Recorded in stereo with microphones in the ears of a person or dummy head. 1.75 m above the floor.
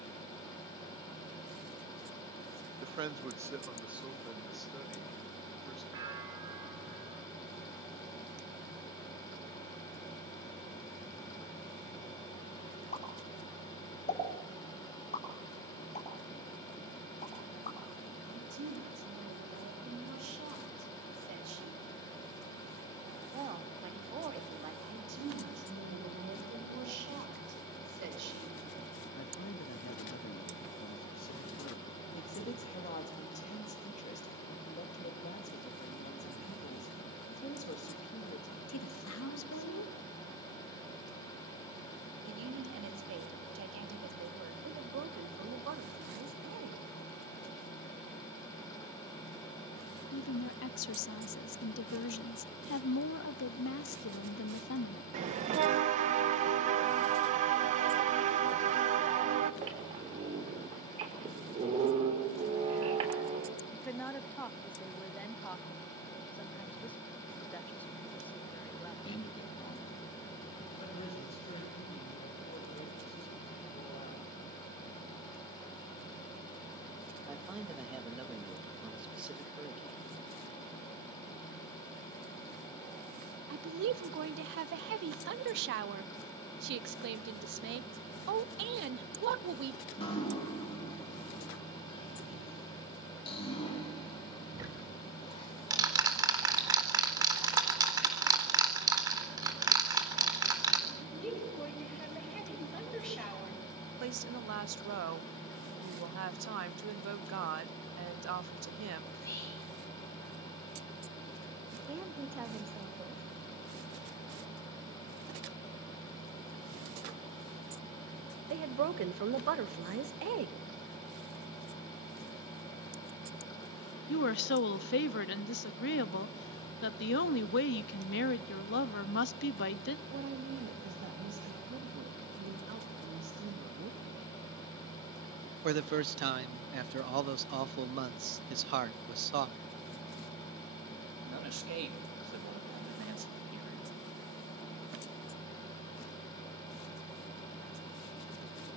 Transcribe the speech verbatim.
The friends would sit on the sofa in the study for s "You do not know me when you're shot," said she. "Well, twenty-four if you like." "I do not know your name when you're shot," said she. I find that I have another name that is superb. It exhibits Herod's intense interest in intellectual advancement of their lands and peoples. Things were superior to Do the flowers bore you? The Union and its fate, gigantic as they were, could have broken from the butterfly's head. Even their exercises and diversions have more of the masculine than the feminine. You could not have talked as they were then talking, sometimes whispering as the Duchess knew whispers very well. End of their talk. When was Mister King before the witnesses became alive? I find that I have another name on a specific hurricane. I believe we're going to have a heavy thunder shower, she exclaimed in dismay. Oh, Anne, what will we... Placed in the last row, you will have time to invoke God and offer to him. And they tell himself this. They had broken from the butterfly's egg. You are so ill-favored and disagreeable that the only way you can merit your lover must be by di- What I mean is that Mister Quimper flew out from the steamer with me. For the first time, after all those awful months, his heart was softened. An escape, said one of them, advancing nearer.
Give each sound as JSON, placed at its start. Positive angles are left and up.
{"t": 2.8, "sound": "a man speaking", "side_deg": -30, "distance_m": 0.6}
{"t": 5.9, "sound": "a bell", "side_deg": -25, "distance_m": 3.0}
{"t": 12.9, "sound": "a pop", "side_deg": 35, "distance_m": 7.5}
{"t": 18.2, "sound": "a woman speaking", "side_deg": -80, "distance_m": 4.5}
{"t": 23.3, "sound": "a woman speaking", "side_deg": -35, "distance_m": 3.0}
{"t": 24.8, "sound": "a woman speaking", "side_deg": -60, "distance_m": 7.5}
{"t": 29.2, "sound": "a man speaking", "side_deg": 50, "distance_m": 1.0}
{"t": 32.1, "sound": "a woman speaking", "side_deg": 35, "distance_m": 3.0}
{"t": 38.7, "sound": "a woman speaking", "side_deg": 85, "distance_m": 2.5}
{"t": 42.3, "sound": "a woman speaking", "side_deg": -75, "distance_m": 3.5}
{"t": 44.6, "sound": "a woman speaking", "side_deg": -75, "distance_m": 3.0}
{"t": 50.1, "sound": "a woman speaking", "side_deg": 70, "distance_m": 0.6}
{"t": 55.1, "sound": "a bell", "side_deg": -40, "distance_m": 1.4}
{"t": 59.6, "sound": "a squeak", "side_deg": -30, "distance_m": 4.5}
{"t": 63.7, "sound": "a woman speaking", "side_deg": 10, "distance_m": 0.9}
{"t": 69.0, "sound": "a man speaking", "side_deg": 30, "distance_m": 2.5}
{"t": 70.8, "sound": "a man speaking", "side_deg": 30, "distance_m": 6.0}
{"t": 77.3, "sound": "a man speaking", "side_deg": -10, "distance_m": 1.9}
{"t": 83.5, "sound": "a woman speaking", "side_deg": -60, "distance_m": 0.9}
{"t": 89.9, "sound": "dripping", "side_deg": 30, "distance_m": 5.0}
{"t": 94.5, "sound": "ticking", "side_deg": -20, "distance_m": 4.0}
{"t": 100.9, "sound": "a woman speaking", "side_deg": 5, "distance_m": 9.0}
{"t": 104.0, "sound": "a woman speaking", "side_deg": -85, "distance_m": 1.2}
{"t": 109.1, "sound": "whispering", "side_deg": 20, "distance_m": 6.0}
{"t": 111.9, "sound": "a woman speaking", "side_deg": -10, "distance_m": 1.3}
{"t": 118.5, "sound": "a woman speaking", "side_deg": -55, "distance_m": 1.3}
{"t": 124.1, "sound": "a woman speaking", "side_deg": 60, "distance_m": 0.8}
{"t": 130.1, "sound": "a woman speaking", "side_deg": -55, "distance_m": 2.5}
{"t": 135.6, "sound": "a man speaking", "side_deg": -50, "distance_m": 0.5}
{"t": 141.2, "sound": "a man speaking", "side_deg": -85, "distance_m": 3.0}